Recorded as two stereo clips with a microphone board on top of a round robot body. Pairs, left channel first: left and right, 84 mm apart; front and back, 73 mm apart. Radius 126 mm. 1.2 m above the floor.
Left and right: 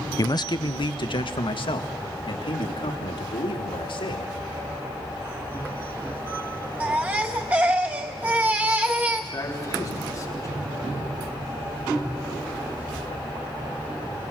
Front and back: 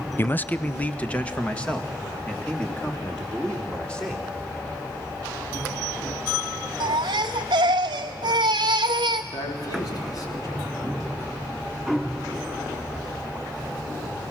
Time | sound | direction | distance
0.2 | a man speaking | 55° left | 0.6 m
6.8 | a baby crying | 165° right | 0.6 m
9.3 | a man speaking | 40° left | 4 m